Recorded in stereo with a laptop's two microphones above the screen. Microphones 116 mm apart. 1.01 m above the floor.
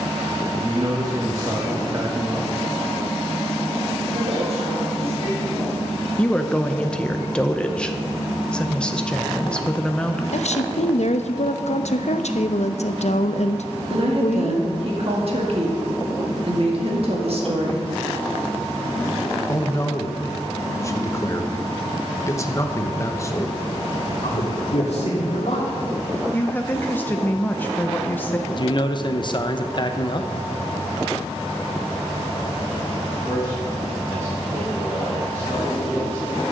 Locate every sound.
0.5 s a man speaking: 35° right (ahead or behind), 1.2 m
4.1 s a woman speaking: 70° right (ahead or behind), 3.5 m
6.2 s a woman speaking: 10° left (ahead or behind), 0.6 m
10.3 s a woman speaking: 75° left (ahead or behind), 0.6 m
13.9 s a woman speaking: 55° right (ahead or behind), 1.9 m
19.5 s a man speaking: 25° left (ahead or behind), 1.0 m
24.2 s a man speaking: 80° left, 2.5 m
26.3 s a woman speaking: 15° left (ahead or behind), 0.5 m
28.5 s a man speaking: 40° left (ahead or behind), 0.8 m
33.1 s a man speaking: 20° right (ahead or behind), 2.5 m